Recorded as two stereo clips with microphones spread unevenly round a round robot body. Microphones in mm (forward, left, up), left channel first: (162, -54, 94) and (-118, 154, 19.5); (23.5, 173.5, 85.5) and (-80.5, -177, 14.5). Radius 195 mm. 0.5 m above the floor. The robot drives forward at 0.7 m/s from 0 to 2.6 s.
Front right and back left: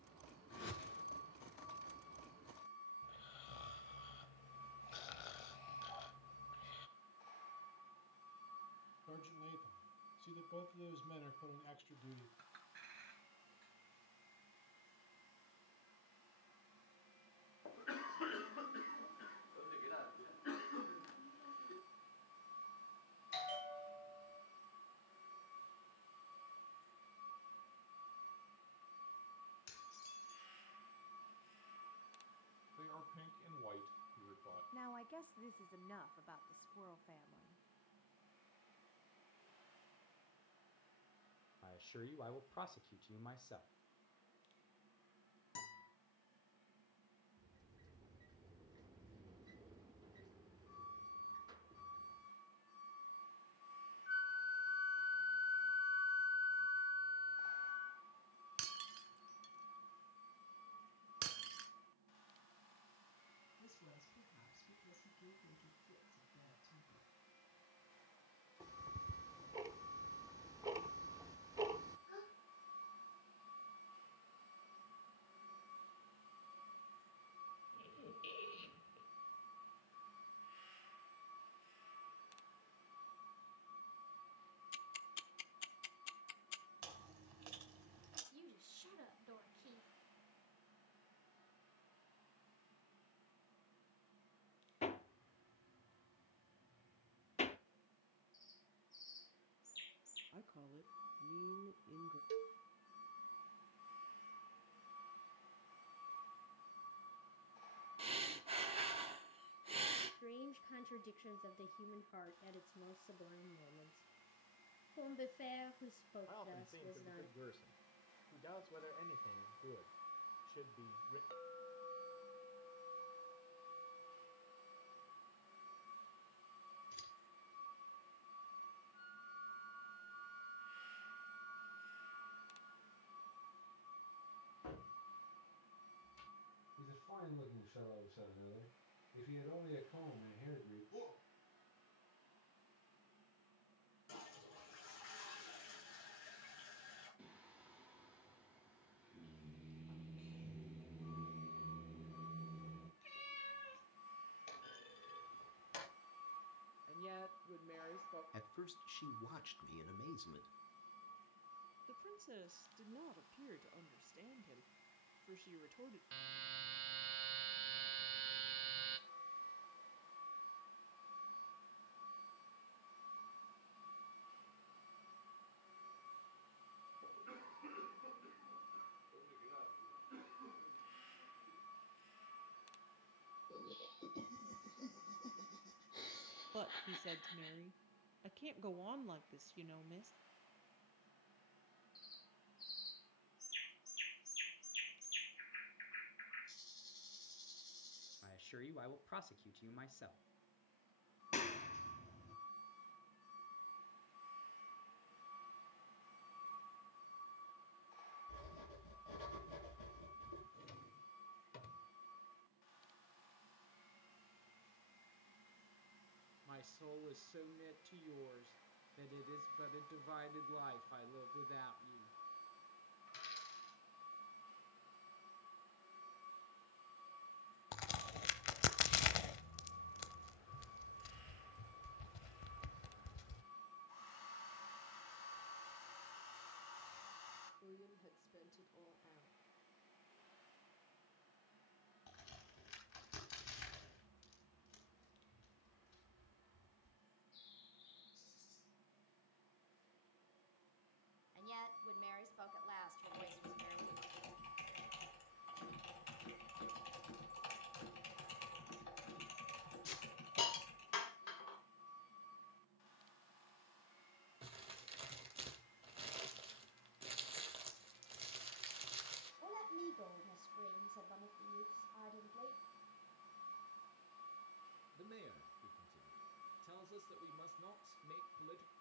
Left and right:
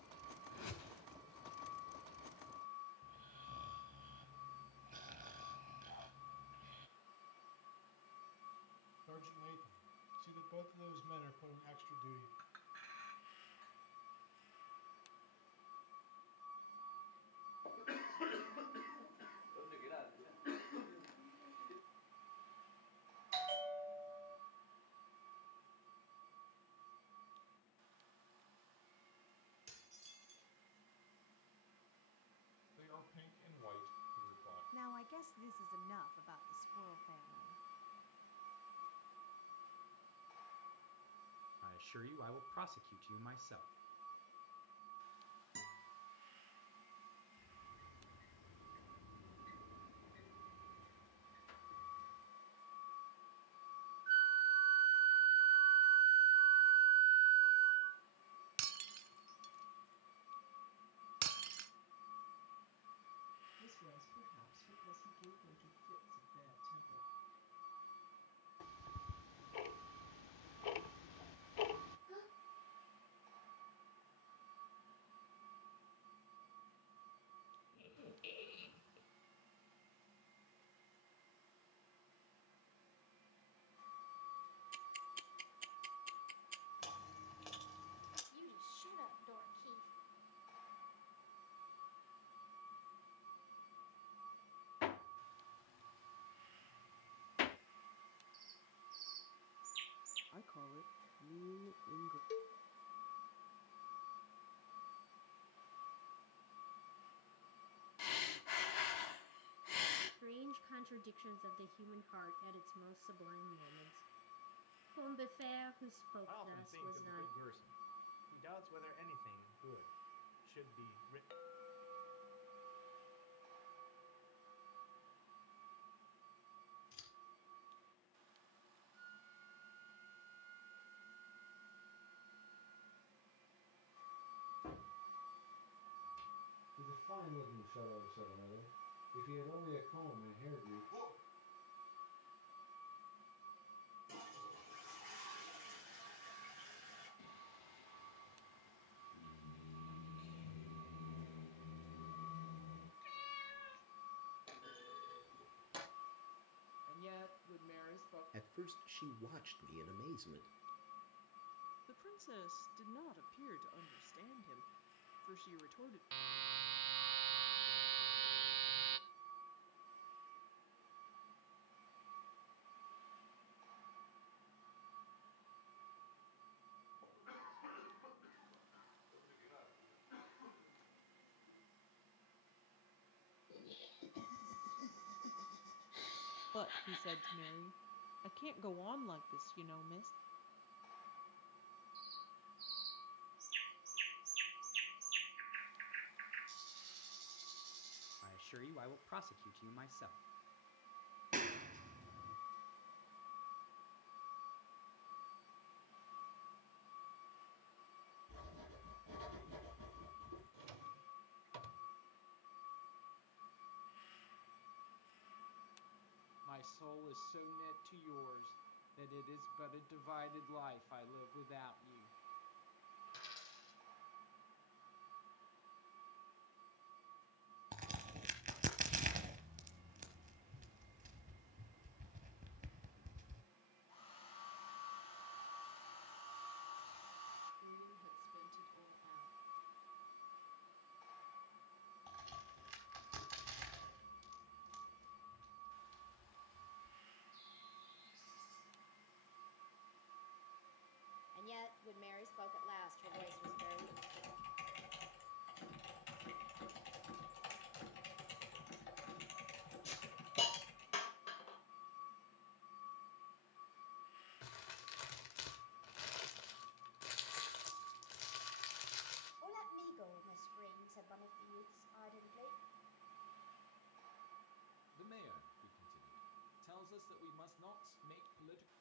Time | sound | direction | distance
0.5 | a whoosh | 25° left | 4.5 m
3.0 | snoring | 35° right | 0.8 m
5.9 | a dog barking | 50° right | 10 m
9.1 | a man speaking | 40° left | 3 m
12.4 | a clink | 155° right | 2 m
17.6 | a cough | 5° left | 1.5 m
23.3 | a bell | 100° right | 3 m
29.7 | dishes clattering | 35° right | 4 m
32.8 | a man speaking | 65° left | 3.5 m
34.7 | a woman speaking | 65° left | 0.9 m
41.6 | a man speaking | 120° right | 1.4 m
45.5 | a guitar | 45° right | 7 m
47.4 | a sliding door | 80° left | 1.3 m
54.1 | a flute | 100° right | 0.6 m
58.6 | breaking glass | 155° right | 0.6 m
63.6 | a woman speaking | 10° left | 7 m
68.6 | ticking | 70° left | 1.2 m
72.1 | a gasp | 30° right | 9 m
77.7 | a squeak | 20° left | 1.8 m
84.7 | ticking | 70° right | 0.6 m
86.8 | chewing | 165° left | 3.5 m
88.3 | a woman speaking | 105° left | 2.5 m
94.8 | hammering | 40° left | 0.8 m
98.3 | a bird | 115° right | 1.2 m
100.3 | a woman speaking | 165° left | 1.0 m
102.3 | a cowbell | 140° left | 0.9 m
108.0 | breathing | 90° left | 1.8 m
110.2 | a woman speaking | 110° right | 0.9 m
116.3 | a man speaking | 45° left | 1.9 m
121.3 | a clink | 45° left | 1.5 m
126.9 | scissors | 25° left | 5 m
128.9 | a flute | 45° right | 9.5 m
134.6 | a cupboard door | 10° right | 9.5 m
136.8 | a man speaking | 40° right | 9.5 m
140.9 | a shout | 100° right | 4 m
144.1 | a toilet flushing | 40° right | 9.5 m
147.2 | singing | 55° left | 3.5 m
153.0 | a cat meowing | 35° left | 2.5 m
154.5 | a clunk | 30° right | 4 m
156.9 | a woman speaking | 80° left | 1.5 m
158.3 | a man speaking | 65° right | 1.5 m
161.9 | a woman speaking | 130° left | 1.1 m
166.1 | a buzzer | 155° right | 0.5 m
177.0 | a cough | 80° left | 4.5 m
183.5 | laughter | 50° left | 1.4 m
186.5 | a woman speaking | 155° left | 0.8 m
191.9 | a bird | 120° right | 2.5 m
198.2 | a man speaking | 20° left | 1.1 m
201.3 | a clap | 110° right | 0.9 m
208.3 | writing | 50° right | 8 m
210.5 | a drawer | 105° right | 0.8 m
216.4 | a woman speaking | 110° left | 1.4 m
223.1 | a dropped coin | 5° right | 5.5 m
227.7 | a crack | 35° right | 0.8 m
233.9 | a hair dryer | 5° right | 2 m
237.6 | a woman speaking | 125° right | 1.6 m
242.1 | a crack | 90° right | 4.5 m
247.1 | a bird | 35° right | 6.5 m
251.3 | a woman speaking | 150° left | 1.6 m
253.0 | typing on a keyboard | 10° left | 3.5 m
259.9 | a hiss | 5° right | 2.5 m
264.4 | crumpling | 75° left | 2.5 m
269.4 | a woman speaking | 70° left | 3 m
274.9 | a man speaking | 100° left | 1.7 m